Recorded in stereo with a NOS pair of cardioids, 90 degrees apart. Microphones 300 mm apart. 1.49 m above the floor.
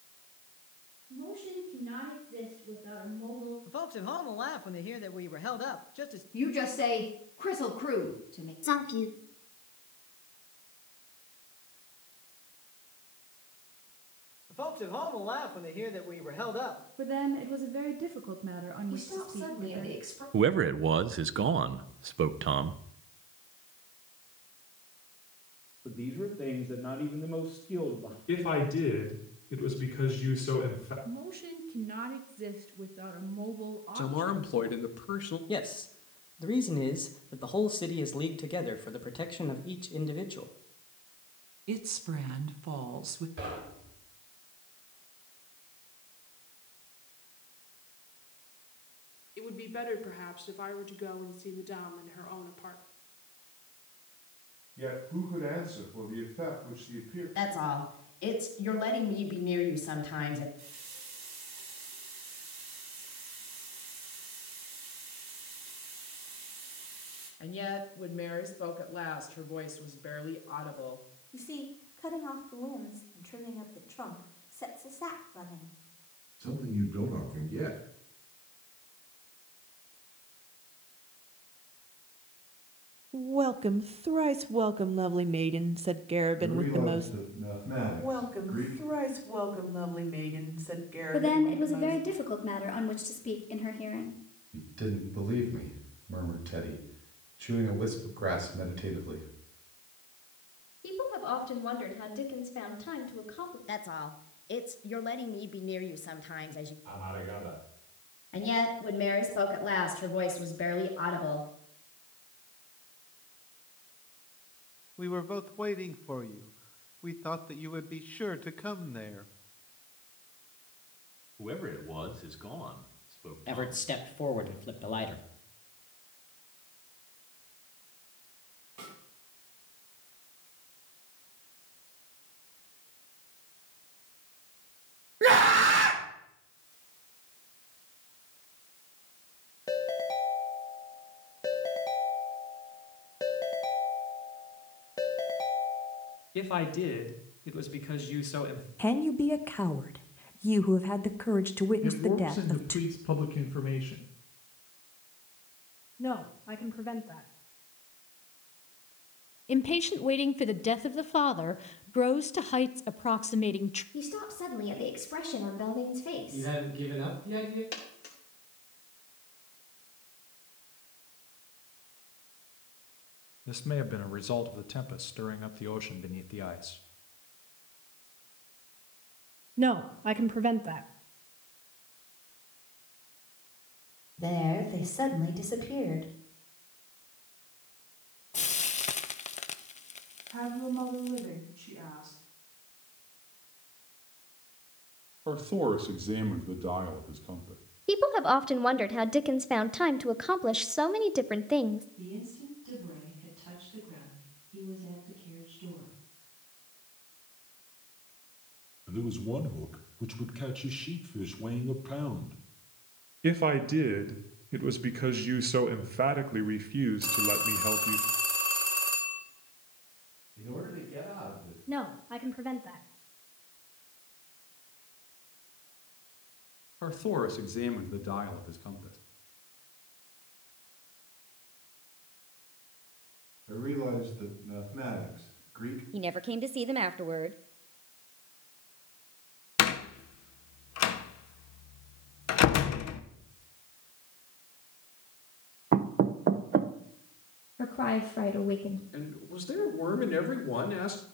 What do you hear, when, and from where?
1.1 s a woman speaking: 35° right, 3 m
3.7 s a man speaking: 45° left, 0.9 m
6.3 s a woman speaking: 30° left, 2 m
8.6 s a woman speaking: 55° left, 1.2 m
14.5 s a man speaking: 5° left, 3 m
17.0 s a woman speaking: 45° right, 0.9 m
18.9 s a woman speaking: 55° right, 6.5 m
20.3 s a man speaking: 45° right, 0.7 m
25.9 s a man speaking: 5° left, 2.5 m
28.3 s a man speaking: 40° left, 3 m
31.1 s a woman speaking: 30° right, 1.7 m
34.0 s a man speaking: 55° left, 1.4 m
35.5 s a man speaking: 15° left, 1.6 m
41.7 s a woman speaking: 65° right, 1.2 m
43.4 s knocking: 40° right, 4 m
49.4 s a woman speaking: 35° left, 2.5 m
54.8 s a man speaking: 30° right, 7 m
57.4 s a woman speaking: 70° left, 3.5 m
60.5 s a running tap: 70° right, 3.5 m
67.4 s a woman speaking: 45° left, 1.7 m
71.3 s a woman speaking: 10° left, 3.5 m
76.4 s a man speaking: 55° right, 7.5 m
83.1 s a woman speaking: 20° right, 0.7 m
86.4 s a man speaking: 40° right, 6 m
87.8 s a woman speaking: 5° right, 4.5 m
91.1 s a woman speaking: 25° left, 3 m
94.5 s a man speaking: 40° right, 6.5 m
100.8 s a woman speaking: 65° left, 3 m
103.7 s a woman speaking: 40° left, 1.3 m
106.8 s a man speaking: 70° right, 5 m
108.3 s a woman speaking: 45° left, 1.9 m
115.0 s a man speaking: 5° left, 0.9 m
121.4 s a man speaking: 5° right, 3 m
123.5 s a man speaking: 25° left, 1.8 m
128.8 s a snare drum: 65° right, 6 m
135.2 s a scream: 40° right, 1.9 m
139.7 s a ringtone: 10° left, 1.4 m
146.3 s a man speaking: 70° left, 1.8 m
148.8 s a woman speaking: 10° left, 1.1 m
151.8 s a man speaking: 60° left, 1.5 m
156.0 s a woman speaking: 10° left, 1.8 m
159.5 s a woman speaking: 25° left, 0.6 m
163.9 s a woman speaking: 55° left, 2.5 m
166.3 s a man speaking: 50° right, 6 m
167.7 s a dropped coin: 35° left, 3 m
173.5 s a man speaking: 60° left, 1.0 m
179.6 s a woman speaking: 25° right, 0.9 m
184.2 s a woman speaking: 10° left, 4 m
188.3 s frying: 25° left, 0.6 m
190.3 s a woman speaking: 60° right, 8 m
195.3 s a man speaking: 20° right, 1.9 m
197.9 s a woman speaking: straight ahead, 0.7 m
202.0 s a woman speaking: 70° right, 6.5 m
208.9 s a man speaking: straight ahead, 3 m
213.2 s a man speaking: 30° right, 1.2 m
217.0 s a phone ringing: 10° right, 5.5 m
220.4 s a man speaking: 35° right, 6 m
221.7 s a woman speaking: 5° right, 1.9 m
226.8 s a man speaking: 65° left, 1.6 m
233.5 s a man speaking: 70° right, 6 m
235.9 s a woman speaking: 20° right, 0.5 m
239.6 s a door slam: 60° left, 0.8 m
245.7 s knocking: 35° right, 0.6 m
247.6 s a woman speaking: 30° left, 1.4 m
248.9 s a man speaking: 45° left, 2.5 m